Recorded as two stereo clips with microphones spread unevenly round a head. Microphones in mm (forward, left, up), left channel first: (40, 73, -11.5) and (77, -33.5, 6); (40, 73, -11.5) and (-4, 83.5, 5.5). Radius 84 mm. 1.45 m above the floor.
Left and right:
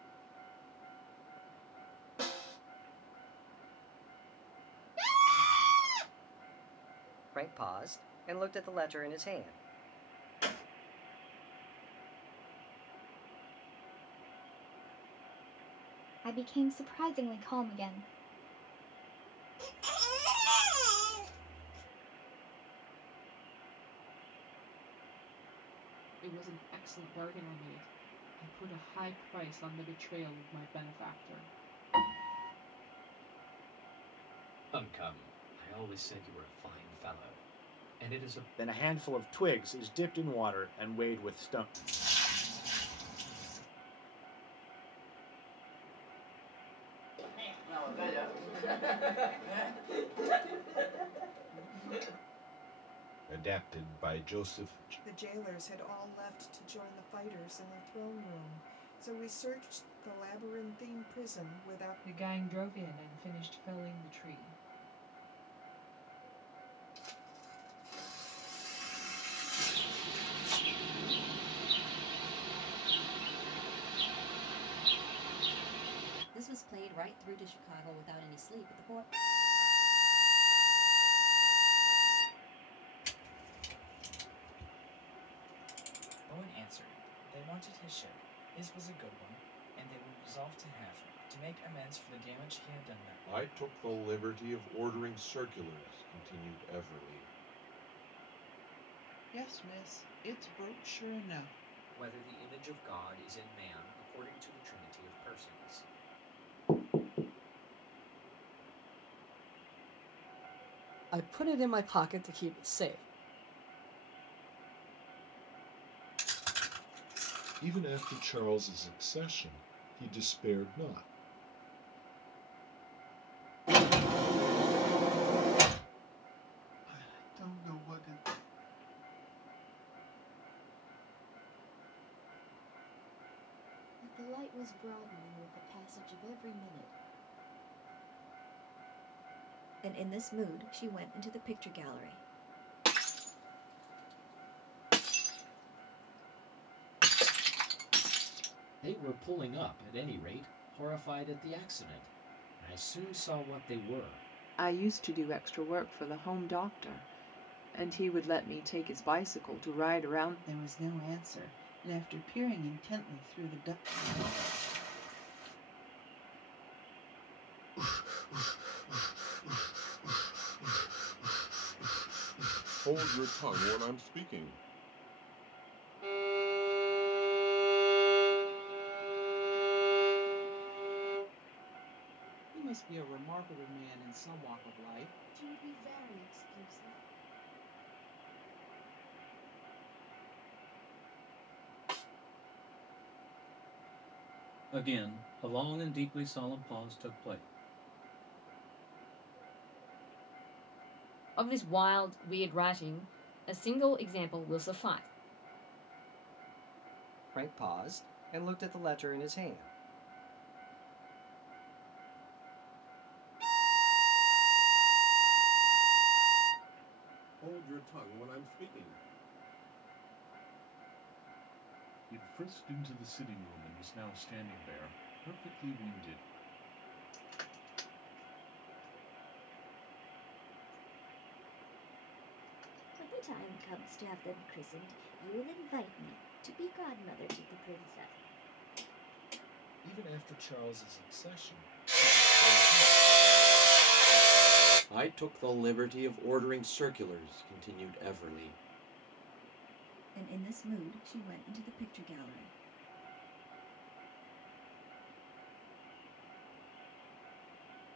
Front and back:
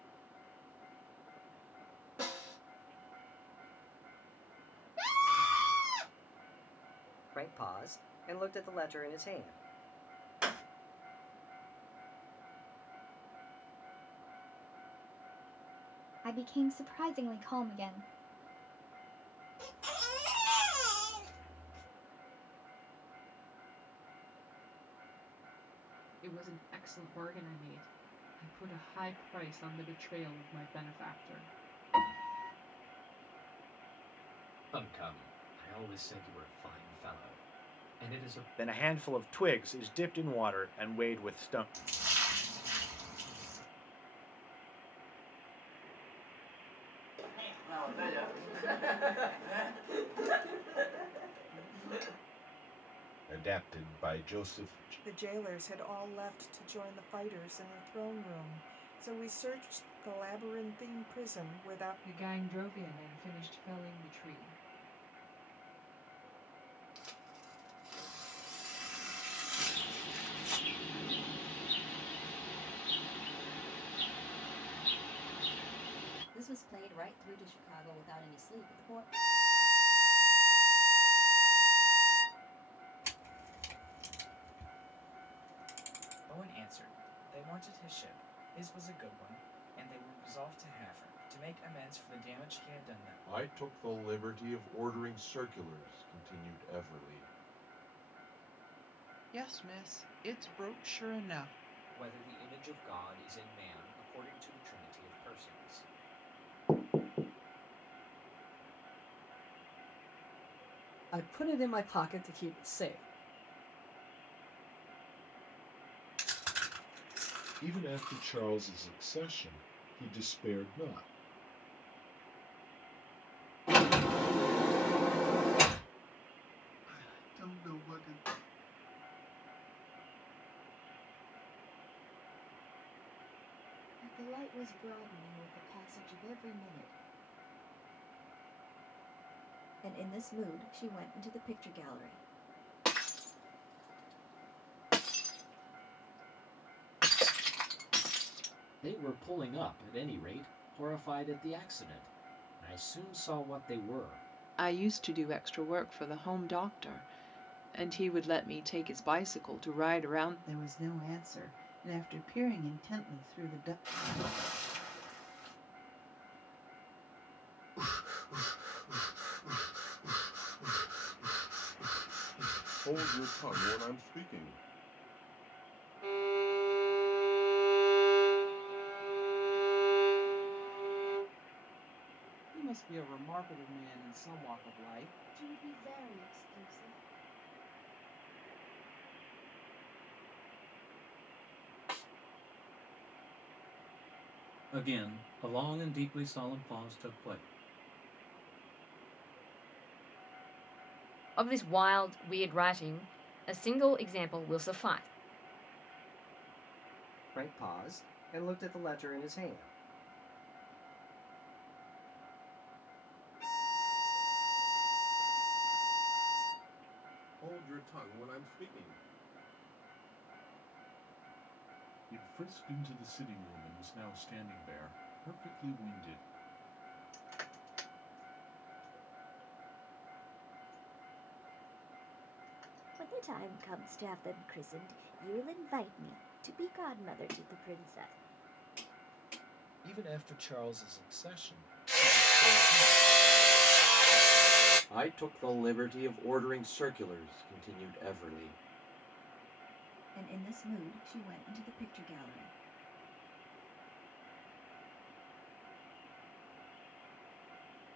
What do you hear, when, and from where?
2.2 s a snare drum: 145° right, 2 m
5.0 s a scream: 125° right, 0.7 m
7.3 s a man speaking: 15° left, 0.6 m
10.4 s a gunshot: 140° left, 1.5 m
16.2 s a woman speaking: 160° right, 0.7 m
19.6 s a baby crying: 145° right, 1.7 m
26.2 s a woman speaking: 130° right, 0.9 m
31.9 s a piano: 135° right, 1.8 m
34.7 s a man speaking: 130° right, 1.8 m
38.6 s a man speaking: 55° left, 0.6 m
41.7 s a splash: 165° left, 1.4 m
47.2 s laughter: 170° left, 1.3 m
53.3 s a man speaking: 140° right, 1.9 m
55.0 s a woman speaking: 120° left, 0.7 m
62.0 s a woman speaking: 160° right, 1.5 m
67.0 s tearing paper: straight behind, 0.9 m
69.6 s a bird: 90° right, 0.7 m
76.3 s a woman speaking: 60° right, 0.9 m
79.1 s a violin: 125° right, 1.1 m
83.0 s a camera shutter: 145° left, 1.3 m
86.3 s a man speaking: 140° right, 2 m
93.3 s a man speaking: 125° right, 1.3 m
99.3 s a woman speaking: 125° left, 0.5 m
102.0 s a man speaking: 140° right, 1.9 m
106.7 s knocking: 65° left, 0.5 m
111.1 s a man speaking: 45° right, 0.5 m
116.2 s chewing: 140° right, 2.5 m
117.6 s a man speaking: 70° right, 1.1 m
123.7 s a sliding door: 120° right, 1.1 m
126.9 s a man speaking: 145° right, 1.9 m
128.2 s a pop: 50° left, 0.9 m
134.0 s a woman speaking: 145° right, 0.8 m
139.8 s a woman speaking: 60° right, 0.6 m
142.8 s breaking glass: 110° right, 1.1 m
148.8 s a man speaking: 85° right, 1.6 m
154.6 s a woman speaking: 50° left, 0.5 m
160.5 s a woman speaking: 135° right, 0.9 m
163.8 s a splash: 140° right, 2 m
167.8 s breathing: 170° left, 1.3 m
172.8 s a man speaking: 40° right, 0.6 m
176.0 s a violin: 140° right, 1.0 m
182.5 s a woman speaking: 100° right, 0.9 m
185.3 s a woman speaking: 95° right, 1.5 m
191.9 s a snare drum: 135° right, 2 m
194.7 s a man speaking: 160° right, 0.9 m
201.4 s a woman speaking: 65° left, 0.6 m
207.3 s a man speaking: 45° right, 0.7 m
213.4 s a violin: 70° right, 0.7 m
217.4 s a man speaking: 150° right, 1.4 m
222.1 s a man speaking: 155° right, 0.9 m
227.1 s crushing: 175° right, 1.2 m
233.0 s a woman speaking: 125° left, 0.6 m
237.3 s chopping: 135° right, 1.8 m
239.8 s a man speaking: 115° left, 0.7 m
241.9 s hammering: 125° right, 0.9 m
244.9 s a man speaking: 85° right, 0.7 m
250.2 s a woman speaking: 105° right, 1.8 m